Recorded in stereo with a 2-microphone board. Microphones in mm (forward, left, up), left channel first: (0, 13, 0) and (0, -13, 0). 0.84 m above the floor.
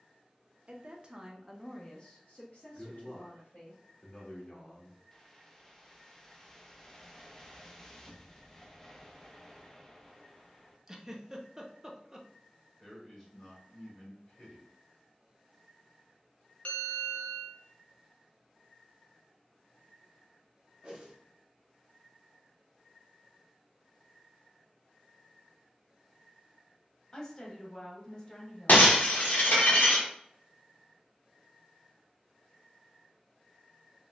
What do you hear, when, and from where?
0.7 s a woman speaking: 50° right (ahead or behind), 0.8 m; by 3.7 s 65° left (ahead or behind), 1.4 m
2.7 s a man speaking: 35° left (ahead or behind), 1.7 m
5.1 s a whoosh: 15° left (ahead or behind), 0.6 m
10.9 s a giggle: 15° right (ahead or behind), 0.5 m
12.8 s a man speaking: 30° left (ahead or behind), 1.6 m
16.6 s a bell: 55° left (ahead or behind), 0.9 m
20.8 s a whoosh: 25° right (ahead or behind), 0.9 m
27.1 s a woman speaking: 20° left (ahead or behind), 1.2 m
28.7 s breaking glass: 75° left (ahead or behind), 1.0 m